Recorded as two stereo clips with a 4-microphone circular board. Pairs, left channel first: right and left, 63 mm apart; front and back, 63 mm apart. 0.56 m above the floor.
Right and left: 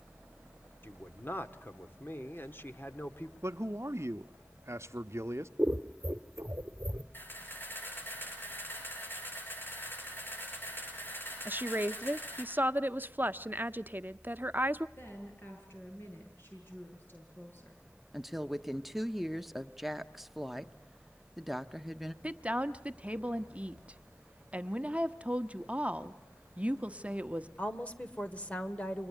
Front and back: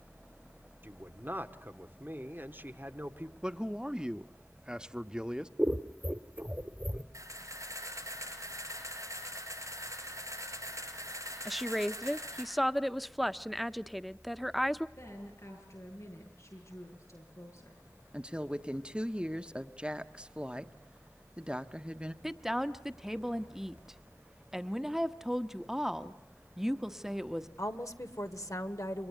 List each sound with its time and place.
0.8 s a man speaking: 135° right, 1.8 m
3.4 s a man speaking: 110° left, 0.9 m
5.6 s scissors: 125° left, 1.3 m
7.1 s a camera shutter: 145° right, 8 m
11.4 s a woman speaking: 95° left, 0.6 m
15.0 s a woman speaking: 35° right, 8.5 m
18.1 s a woman speaking: 170° left, 1.1 m
22.2 s a woman speaking: 110° left, 1.1 m
27.6 s a woman speaking: 25° right, 1.7 m